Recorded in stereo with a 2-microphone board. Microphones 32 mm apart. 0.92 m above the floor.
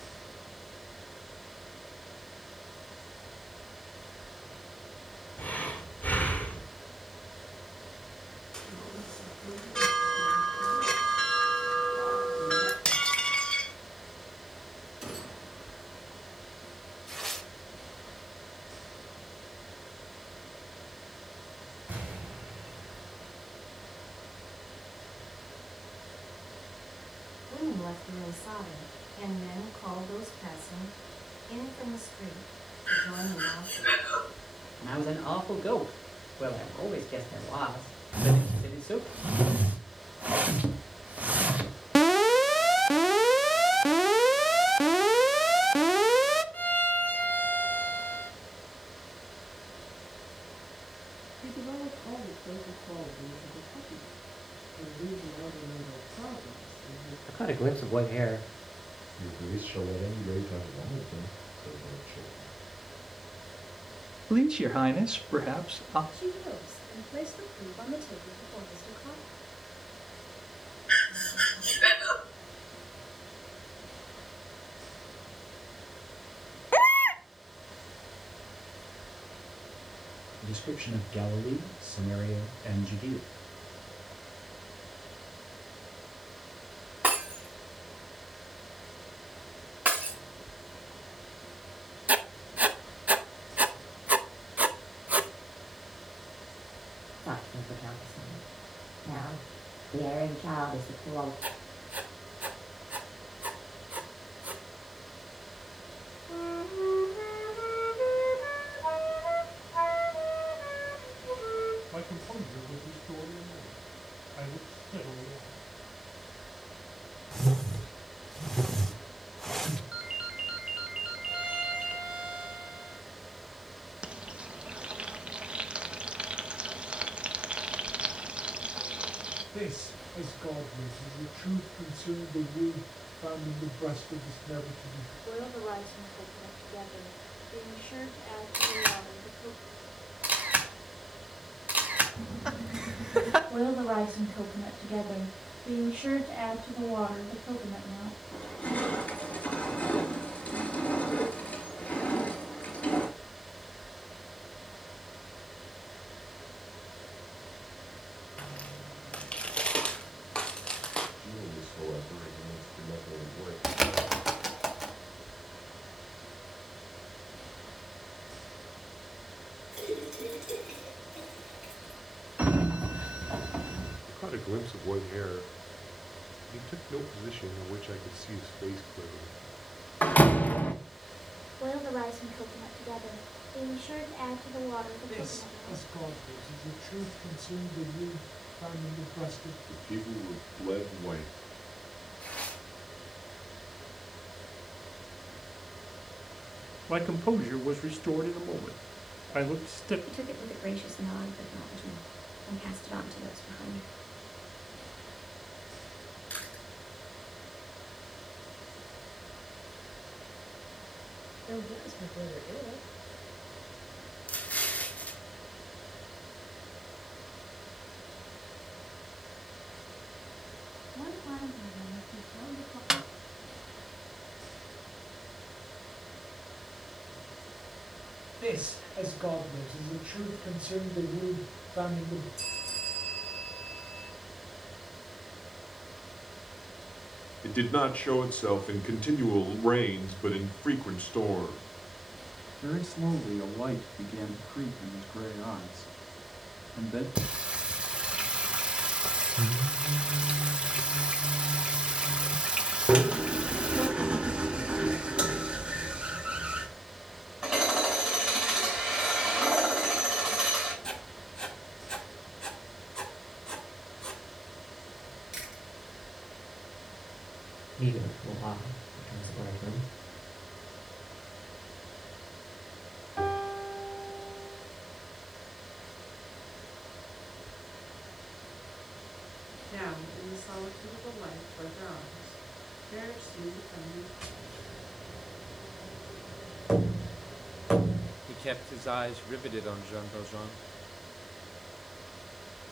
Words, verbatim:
Left the roadside, and men called those passing in from the street to join the march. And I was an awful goat. Well, I always guessed I was. But it's silly soup. He developed all the social qualities of the puppy, and these were other little problems. I caught a glimpse of white hair. You please shall let anybody talk along with him, said Lord Chilton. Please, your highness, perhaps I'll... She rose and placed the proof on the table before Mister Carter. A description of Galilee, Samaria, and Judea. Now, the erring child is the quote. My composure was restored in a moment. I looked steadily on. This, as God blesses, the truth concerning the wound found in the breast of this never to be. Boil the rice and coconut together, being sure to add to the water the coconut. Boil the rice and coconut together, being sure to add to the water the coconut milk. A glimpse of white hair. He took no position in which I could see his face clearly. Boil the rice and coconut together, being sure to add to the water the this, coconut milk. This, as God knows, is the truth concerning the wound found in the breast of the people who were bled white. My composure was restored in a moment. I looked stiff. He took it with a gracious nod of acknowledgement and passed it on to those behind. Oh, yes, my brother ill. One fine evening, he found a couple. This, as God knows, is the truth concerning the wound found in the... It did not show itself in continual rains, but in frequent storms. Very slowly a light began to creep in his gray eyes, and then... Even a flaw becomes aware of them. Down in the solitude of the light toward their arms, there seemed a friendly. He kept his eyes riveted on Jean Valjean.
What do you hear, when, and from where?
5.4 s breathing: 65° left (ahead or behind), 2.5 m
8.5 s a chime: 15° left (ahead or behind), 1.9 m
12.8 s dishes clattering: 35° left (ahead or behind), 0.5 m
15.0 s a gunshot: 15° right (ahead or behind), 3 m
17.1 s tearing paper: 15° left (ahead or behind), 1.1 m
21.9 s an explosion: 75° right (ahead or behind), 4 m
27.5 s a woman speaking: 5° right (ahead or behind), 4.5 m
32.9 s breathing: 50° left (ahead or behind), 3 m
34.8 s a man speaking: 35° left (ahead or behind), 3.5 m
38.1 s a whoosh: 60° right (ahead or behind), 1.4 m
42.0 s an alarm: 5° left (ahead or behind), 0.6 m
46.5 s a violin: 65° left (ahead or behind), 0.8 m
51.4 s a woman speaking: 80° right, 5.5 m
57.3 s a man speaking: 45° left (ahead or behind), 1.1 m
59.2 s a man speaking: 70° right (ahead or behind), 3.5 m
64.3 s a man speaking: 25° right (ahead or behind), 1.2 m
66.1 s a woman speaking: 25° right (ahead or behind), 2.5 m
70.9 s breathing: 25° left (ahead or behind), 1.3 m
76.7 s a baby crying: 80° left, 0.5 m
80.4 s a man speaking: 25° right (ahead or behind), 4 m
87.0 s breaking glass: 65° right (ahead or behind), 4 m
92.1 s writing: 50° right (ahead or behind), 0.7 m
97.2 s a woman speaking: 10° right (ahead or behind), 1.7 m
101.4 s writing: 55° right (ahead or behind), 1.2 m
106.3 s a flute: 55° left (ahead or behind), 1.2 m
111.9 s a man speaking: 55° right (ahead or behind), 4 m
117.3 s a whoosh: 5° left (ahead or behind), 0.9 m
119.9 s a ringtone: 30° right (ahead or behind), 1.4 m
121.2 s a violin: 55° right (ahead or behind), 5 m
124.0 s frying: 40° right (ahead or behind), 0.7 m
129.5 s a man speaking: 15° right (ahead or behind), 4.5 m
135.2 s a woman speaking: 45° left (ahead or behind), 2.5 m
138.5 s a camera shutter: 65° right (ahead or behind), 1.9 m
142.2 s laughter: 20° right (ahead or behind), 1.0 m
143.5 s a woman speaking: 25° right (ahead or behind), 2.5 m
148.3 s crushing: 50° left (ahead or behind), 3 m
158.4 s footsteps: 45° left (ahead or behind), 1.2 m; by 161.1 s 30° left (ahead or behind), 1.9 m
161.2 s a man speaking: 35° right (ahead or behind), 3 m
163.6 s a bird: 10° right (ahead or behind), 1.9 m
169.7 s a splash: 15° right (ahead or behind), 6 m
172.4 s a sliding door: 50° right (ahead or behind), 0.6 m
174.1 s a man speaking: 20° right (ahead or behind), 0.9 m
180.0 s a door slam: 60° left (ahead or behind), 1.1 m
181.6 s a woman speaking: 10° right (ahead or behind), 3 m
185.1 s a man speaking: 5° left (ahead or behind), 2.5 m
189.7 s a man speaking: 5° left (ahead or behind), 1.6 m
192.2 s tearing paper: 45° left (ahead or behind), 3 m
196.9 s a man speaking: 10° right (ahead or behind), 1.1 m
200.1 s a woman speaking: 20° right (ahead or behind), 2 m
206.3 s chewing: 55° left (ahead or behind), 3 m
211.5 s a woman speaking: 10° right (ahead or behind), 3.5 m
214.3 s an explosion: 55° left (ahead or behind), 1.0 m
220.9 s a woman speaking: 15° right (ahead or behind), 6.5 m
222.9 s a snare drum: 20° right (ahead or behind), 0.6 m
228.4 s a man speaking: 45° right (ahead or behind), 2.5 m
232.4 s a bell: 10° right (ahead or behind), 6 m
237.4 s a man speaking: 45° left (ahead or behind), 1.5 m
242.6 s a man speaking: 5° right (ahead or behind), 1.7 m
247.2 s singing: 35° right (ahead or behind), 1.0 m
252.9 s a drill: 35° right (ahead or behind), 1.1 m
257.4 s hammering: 20° right (ahead or behind), 6 m
260.8 s writing: 25° left (ahead or behind), 1.7 m
265.3 s chewing: 10° right (ahead or behind), 6 m
267.8 s a man speaking: 50° left (ahead or behind), 1.6 m
273.2 s a piano: 5° left (ahead or behind), 1.9 m
279.7 s a woman speaking: 25° right (ahead or behind), 5.5 m
284.2 s tapping: 10° right (ahead or behind), 4 m
288.3 s a man speaking: 5° right (ahead or behind), 0.8 m